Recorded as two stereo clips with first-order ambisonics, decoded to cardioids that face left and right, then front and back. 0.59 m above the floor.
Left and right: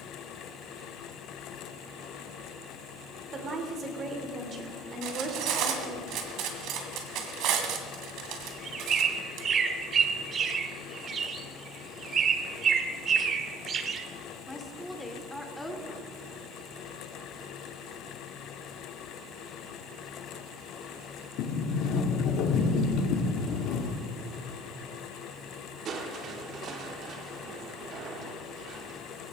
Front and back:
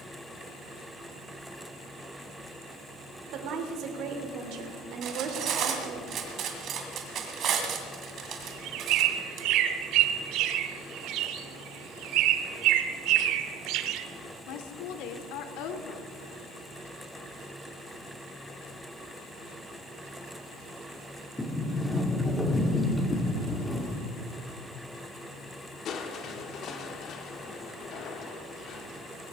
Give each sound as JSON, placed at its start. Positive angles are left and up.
{"t": 3.3, "sound": "a woman speaking", "azimuth_deg": -150, "distance_m": 2.5}
{"t": 5.0, "sound": "cutlery clinking", "azimuth_deg": -130, "distance_m": 2.5}
{"t": 8.4, "sound": "a bird", "azimuth_deg": -150, "distance_m": 1.1}
{"t": 14.5, "sound": "a woman speaking", "azimuth_deg": 5, "distance_m": 1.6}
{"t": 21.4, "sound": "a sliding door", "azimuth_deg": 80, "distance_m": 1.6}
{"t": 25.9, "sound": "crushing", "azimuth_deg": -45, "distance_m": 1.4}